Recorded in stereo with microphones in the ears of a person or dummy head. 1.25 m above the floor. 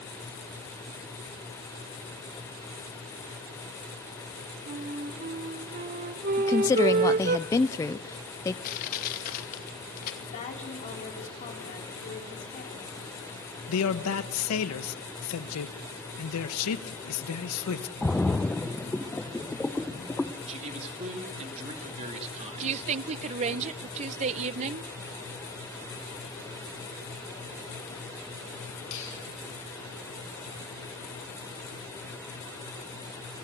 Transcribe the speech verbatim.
Considering what they had been through, they... They are bad sailors, said Jip, and their ship is very swift. She gave us food and drink of various kinds. Do you think we could arrange it for Tuesday evening?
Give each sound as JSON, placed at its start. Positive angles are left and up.
{"t": 4.7, "sound": "a flute", "side_deg": -35, "distance_m": 1.0}
{"t": 6.4, "sound": "a woman speaking", "side_deg": 15, "distance_m": 0.6}
{"t": 8.6, "sound": "crushing", "side_deg": 45, "distance_m": 2.0}
{"t": 10.2, "sound": "a woman speaking", "side_deg": 40, "distance_m": 4.0}
{"t": 13.7, "sound": "a man speaking", "side_deg": 85, "distance_m": 1.0}
{"t": 18.0, "sound": "a splash", "side_deg": 5, "distance_m": 0.7}
{"t": 20.5, "sound": "a man speaking", "side_deg": -40, "distance_m": 2.5}
{"t": 22.6, "sound": "a woman speaking", "side_deg": -40, "distance_m": 0.6}
{"t": 28.9, "sound": "a finger snap", "side_deg": 85, "distance_m": 8.5}